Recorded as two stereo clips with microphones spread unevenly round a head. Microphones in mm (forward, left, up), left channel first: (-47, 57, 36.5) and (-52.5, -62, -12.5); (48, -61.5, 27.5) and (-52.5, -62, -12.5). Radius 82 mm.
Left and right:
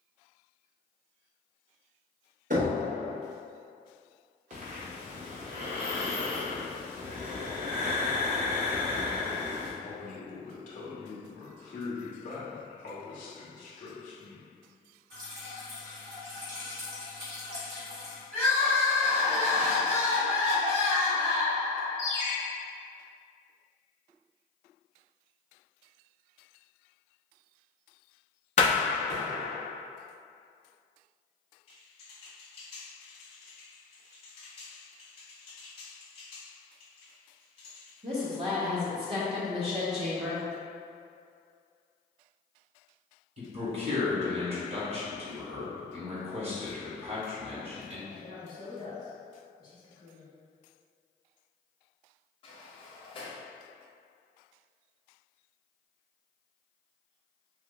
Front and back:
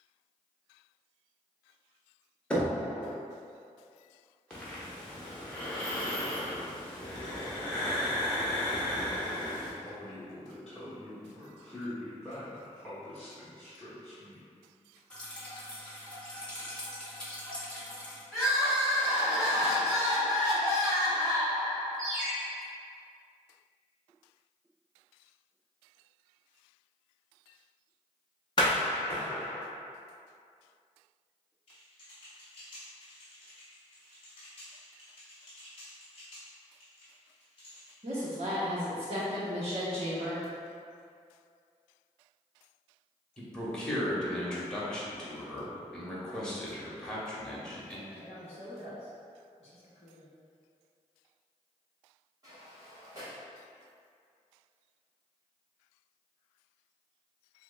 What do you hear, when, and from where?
2.5 s knocking: 50° right, 0.7 m
4.5 s breathing: 85° right, 1.1 m
9.8 s a man speaking: 85° left, 1.0 m
15.1 s dripping: 65° right, 0.9 m
18.3 s crying: 85° right, 1.5 m
22.0 s a ringtone: 65° left, 1.2 m
28.6 s a door slam: 55° left, 0.8 m
31.7 s typing on a keyboard: 45° left, 1.1 m
38.0 s a woman speaking: 145° right, 0.7 m
43.4 s a man speaking: 90° right, 1.1 m
48.1 s a woman speaking: 25° left, 1.3 m
52.4 s a sliding door: 105° left, 1.0 m